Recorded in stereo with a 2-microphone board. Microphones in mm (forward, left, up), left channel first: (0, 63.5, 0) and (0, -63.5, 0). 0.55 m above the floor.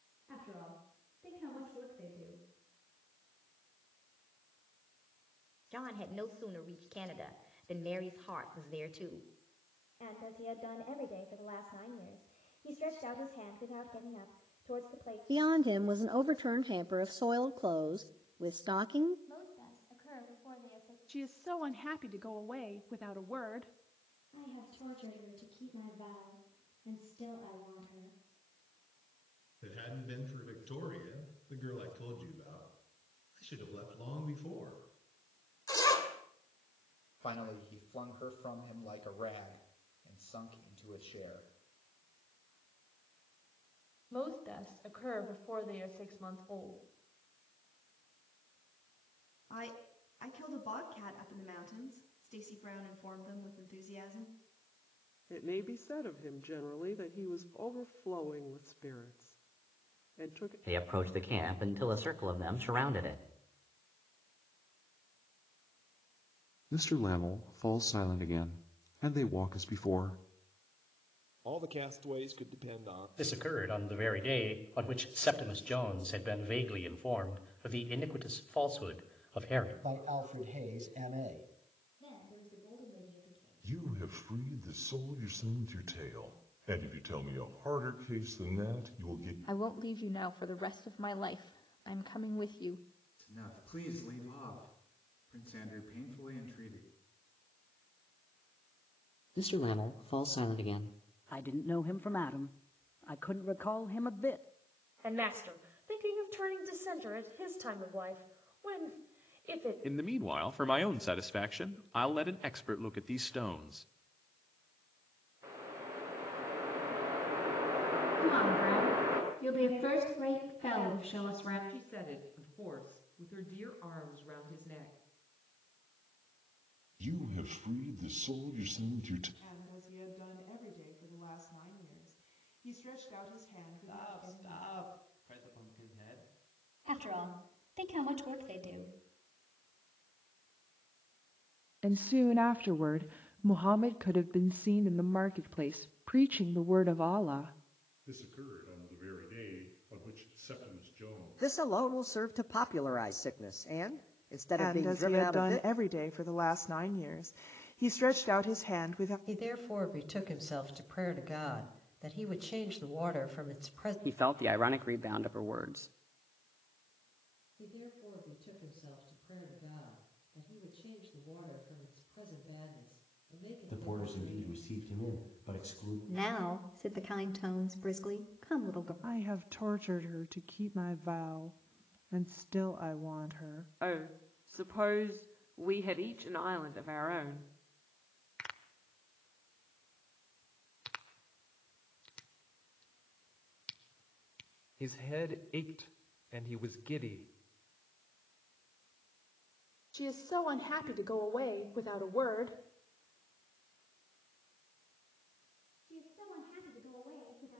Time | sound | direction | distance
0.3 | a woman speaking | centre (ahead or behind) | 9.5 m
5.7 | a woman speaking | 5° right (ahead or behind) | 1.8 m
10.0 | a woman speaking | 70° left (ahead or behind) | 2.5 m
15.3 | a woman speaking | 35° right (ahead or behind) | 0.8 m
19.3 | a woman speaking | 25° left (ahead or behind) | 4.5 m
21.1 | a woman speaking | centre (ahead or behind) | 1.2 m
24.3 | a woman speaking | 45° left (ahead or behind) | 10 m
29.6 | a man speaking | 65° left (ahead or behind) | 8 m
35.7 | a zipper | 30° left (ahead or behind) | 2.5 m
37.2 | a man speaking | 50° left (ahead or behind) | 3.5 m
44.1 | a woman speaking | 10° left (ahead or behind) | 3 m
49.5 | a woman speaking | 70° left (ahead or behind) | 5.5 m
55.3 | a woman speaking | 20° left (ahead or behind) | 1.3 m
60.7 | a man speaking | 20° right (ahead or behind) | 2 m
66.7 | a man speaking | 25° left (ahead or behind) | 0.9 m
71.5 | a man speaking | 55° right (ahead or behind) | 1.2 m
73.2 | a man speaking | 10° left (ahead or behind) | 2.5 m
79.8 | a man speaking | 70° right (ahead or behind) | 4 m
82.0 | a woman speaking | 40° left (ahead or behind) | 8.5 m
83.6 | a man speaking | 25° right (ahead or behind) | 2.5 m
89.5 | a woman speaking | 35° left (ahead or behind) | 1.1 m
93.2 | a man speaking | 50° left (ahead or behind) | 7.5 m
99.4 | a man speaking | 50° left (ahead or behind) | 1.4 m
101.3 | a man speaking | 15° left (ahead or behind) | 0.7 m
105.0 | a woman speaking | 20° right (ahead or behind) | 3 m
109.8 | a man speaking | centre (ahead or behind) | 0.9 m
115.4 | a whoosh | 25° right (ahead or behind) | 6.5 m
118.2 | a woman speaking | 55° left (ahead or behind) | 6.5 m
121.7 | a woman speaking | 15° left (ahead or behind) | 6.5 m
127.0 | a man speaking | 70° right (ahead or behind) | 2.5 m
129.4 | a woman speaking | 60° left (ahead or behind) | 4.5 m
133.9 | a man speaking | 75° left (ahead or behind) | 5 m
136.9 | a woman speaking | 65° right (ahead or behind) | 3.5 m
141.8 | a woman speaking | 15° right (ahead or behind) | 0.7 m
148.1 | a man speaking | 20° right (ahead or behind) | 9 m
151.4 | a man speaking | 20° left (ahead or behind) | 0.7 m
154.6 | a woman speaking | 20° left (ahead or behind) | 0.8 m
159.3 | a woman speaking | centre (ahead or behind) | 3.5 m
164.1 | a man speaking | 20° right (ahead or behind) | 0.7 m
167.6 | a woman speaking | 40° left (ahead or behind) | 9 m
173.7 | a man speaking | 60° left (ahead or behind) | 4 m
176.1 | a woman speaking | 5° left (ahead or behind) | 1.8 m
179.0 | a woman speaking | 15° right (ahead or behind) | 0.7 m
183.8 | a woman speaking | 15° right (ahead or behind) | 1.1 m
188.4 | a pop | 10° left (ahead or behind) | 1.0 m
194.8 | a man speaking | 15° left (ahead or behind) | 1.4 m
199.9 | a woman speaking | 30° left (ahead or behind) | 1.9 m
205.9 | a woman speaking | 80° left | 5.5 m